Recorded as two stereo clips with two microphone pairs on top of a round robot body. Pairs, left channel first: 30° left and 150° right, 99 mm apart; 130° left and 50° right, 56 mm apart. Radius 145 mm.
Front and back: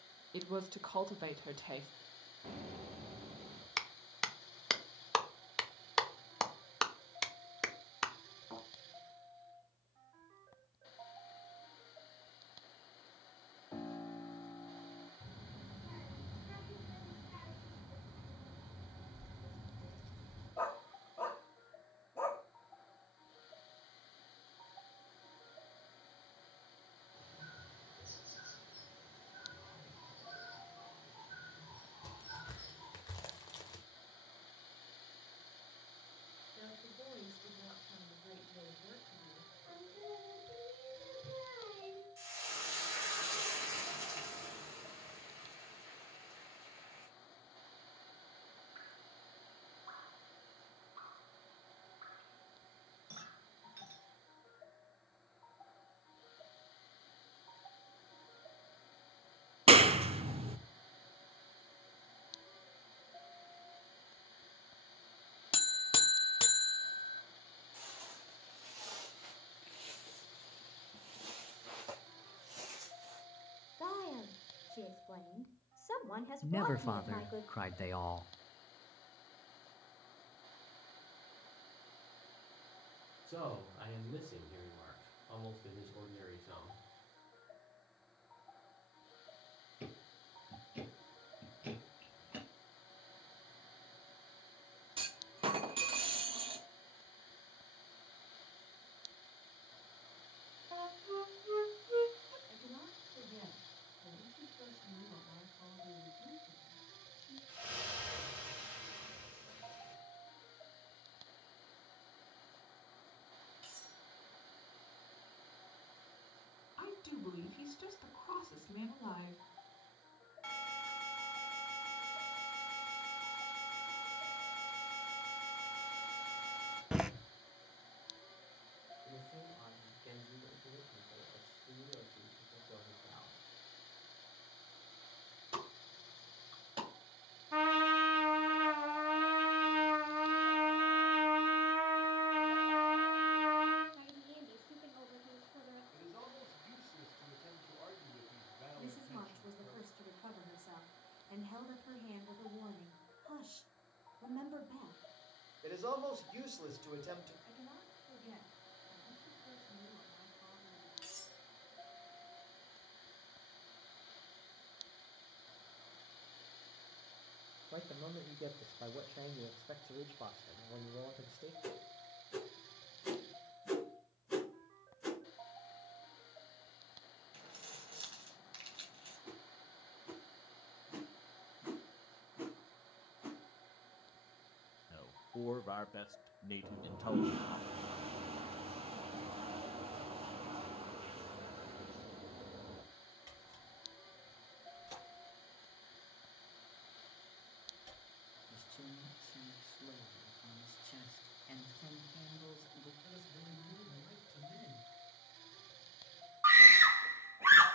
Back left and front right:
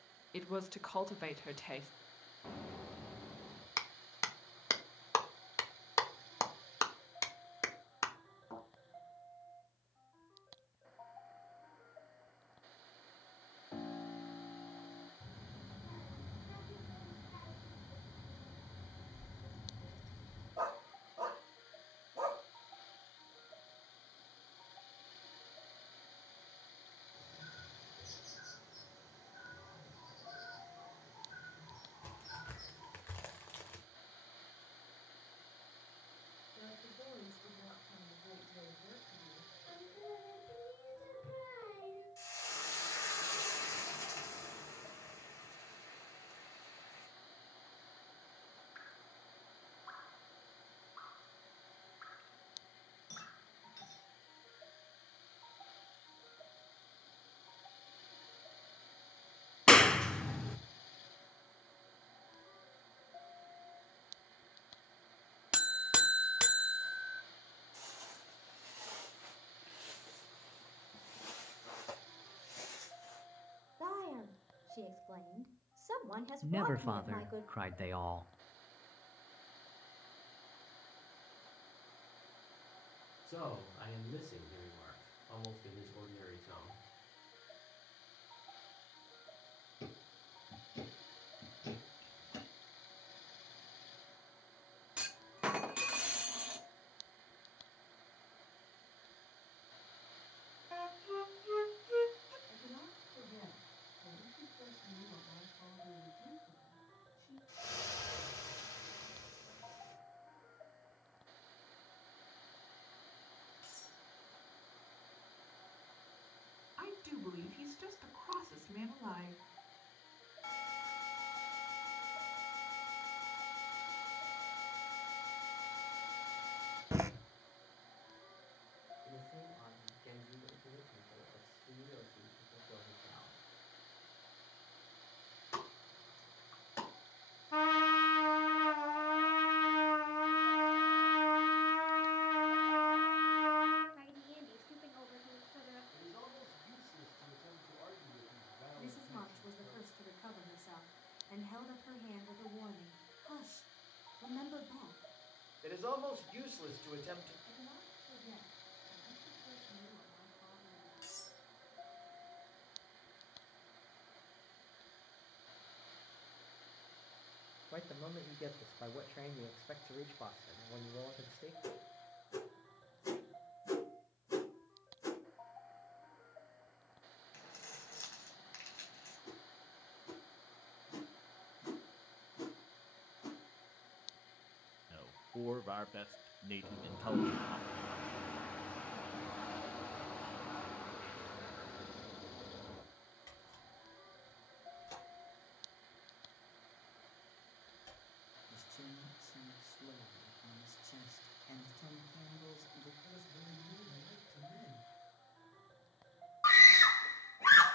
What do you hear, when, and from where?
0.3 s a woman speaking: 140° right, 1.1 m
2.4 s an explosion: 160° right, 1.7 m
3.8 s a clap: 115° left, 1.3 m
8.5 s a thud: 145° left, 4.5 m
13.7 s a piano: 90° left, 0.7 m
15.2 s a child speaking: 120° left, 4.5 m
20.6 s a dog barking: 40° right, 1.1 m
27.1 s a bird: 130° left, 5.5 m
32.0 s a crack: 80° left, 0.9 m
36.6 s a woman speaking: 130° left, 3.5 m
39.6 s singing: 165° left, 3.5 m
42.2 s frying: 145° left, 3.5 m
48.8 s dripping: 155° right, 1.9 m
53.1 s a rattle: 140° left, 1.9 m
59.7 s a clap: 150° right, 0.9 m
65.5 s a buzzer: 20° left, 0.8 m
67.7 s footsteps: 80° right, 1.6 m; by 73.2 s 145° left, 1.8 m
73.8 s a woman speaking: 35° right, 1.4 m
76.4 s a man speaking: 25° right, 0.7 m
83.3 s a man speaking: 140° left, 3 m
89.8 s ticking: 135° left, 2.5 m
95.0 s a clunk: 120° right, 1.0 m
100.7 s a flute: 125° right, 1.1 m
102.5 s a woman speaking: 150° left, 4.5 m
107.5 s a splash: 130° left, 5.5 m
113.6 s cutlery clinking: 175° left, 2.5 m
116.8 s a woman speaking: 10° left, 2 m
120.4 s an alarm: 110° left, 3 m
126.9 s a door slam: 70° right, 0.7 m
129.0 s a man speaking: 145° left, 4 m
135.5 s a pop: 170° left, 2.5 m
137.5 s a trumpet: 140° left, 1.5 m
143.9 s a woman speaking: 125° right, 1.9 m
145.9 s a man speaking: 115° left, 5.5 m
148.8 s a woman speaking: 175° left, 2.5 m
155.6 s a man speaking: 105° right, 2.5 m
157.4 s a woman speaking: 130° left, 5 m
161.0 s cutlery clinking: 110° left, 4 m
167.7 s a man speaking: 170° right, 1.0 m
171.6 s a whoosh: 115° left, 3.5 m
177.3 s keys jangling: 175° left, 3 m
179.3 s a whoosh: 135° left, 0.9 m
184.9 s a man speaking: 20° right, 0.6 m
186.6 s a toilet flushing: 160° right, 1.1 m
193.3 s a camera shutter: 150° left, 3.5 m
198.5 s a man speaking: 105° left, 1.7 m
203.0 s a man speaking: 110° left, 3.5 m
206.4 s a scream: 150° left, 1.1 m